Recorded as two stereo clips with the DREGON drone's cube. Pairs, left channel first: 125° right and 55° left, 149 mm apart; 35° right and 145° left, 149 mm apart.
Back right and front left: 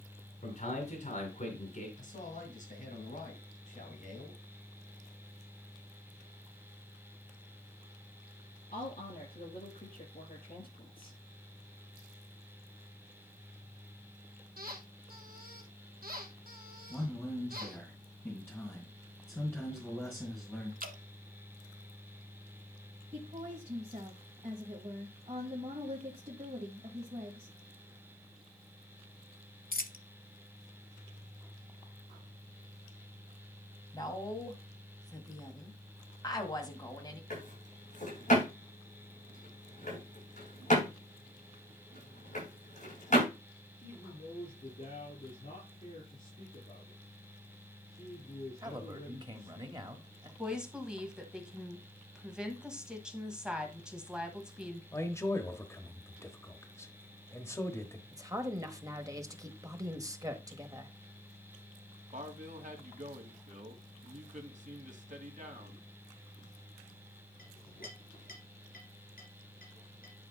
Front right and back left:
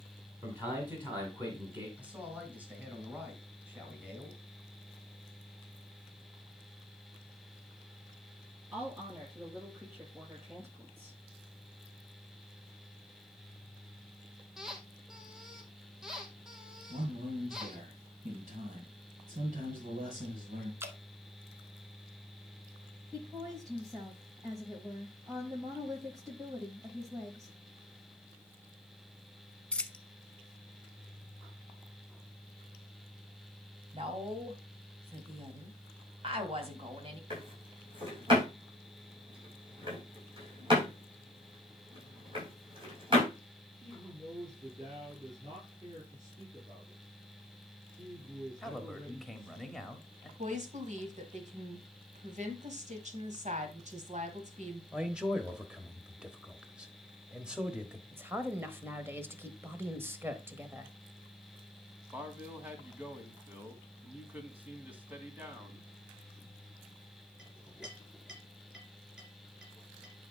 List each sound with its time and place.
0.4 s a man speaking: 140° right, 2 m
2.0 s a man speaking: 135° right, 2.5 m
8.7 s a woman speaking: 140° right, 7.5 m
14.6 s a squeak: 60° left, 1.5 m
16.9 s a man speaking: 160° left, 2 m
20.8 s dripping: 70° left, 0.9 m
23.1 s a woman speaking: 85° left, 1.5 m
29.7 s a dropped coin: 115° right, 0.9 m
33.9 s a woman speaking: straight behind, 1.9 m
37.3 s a drawer: 155° right, 6.5 m
43.8 s a man speaking: 160° right, 4.5 m
48.6 s a man speaking: 50° left, 1.3 m
50.4 s a woman speaking: 140° left, 1.4 m
54.9 s a man speaking: 140° right, 0.9 m
58.1 s a woman speaking: 90° left, 1.0 m
62.1 s a man speaking: 70° left, 1.9 m
67.4 s a clink: 130° right, 4 m